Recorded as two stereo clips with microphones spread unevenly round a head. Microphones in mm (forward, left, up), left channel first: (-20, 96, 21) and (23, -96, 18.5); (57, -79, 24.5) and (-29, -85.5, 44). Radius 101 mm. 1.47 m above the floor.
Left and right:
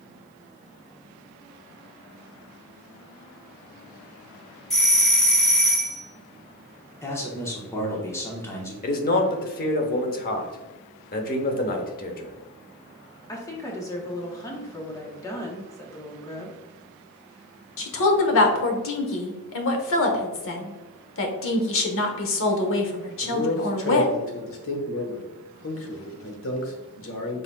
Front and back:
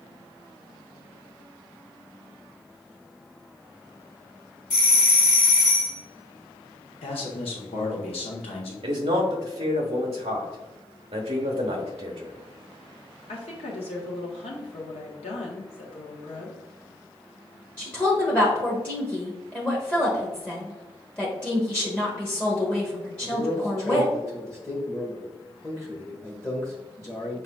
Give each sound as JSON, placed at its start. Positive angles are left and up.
{"t": 4.7, "sound": "a doorbell", "azimuth_deg": 15, "distance_m": 1.4}
{"t": 7.0, "sound": "a man speaking", "azimuth_deg": 25, "distance_m": 1.1}
{"t": 8.8, "sound": "a man speaking", "azimuth_deg": 150, "distance_m": 0.9}
{"t": 13.3, "sound": "a woman speaking", "azimuth_deg": 30, "distance_m": 1.0}
{"t": 17.8, "sound": "a woman speaking", "azimuth_deg": 80, "distance_m": 1.0}
{"t": 23.2, "sound": "a man speaking", "azimuth_deg": 80, "distance_m": 1.2}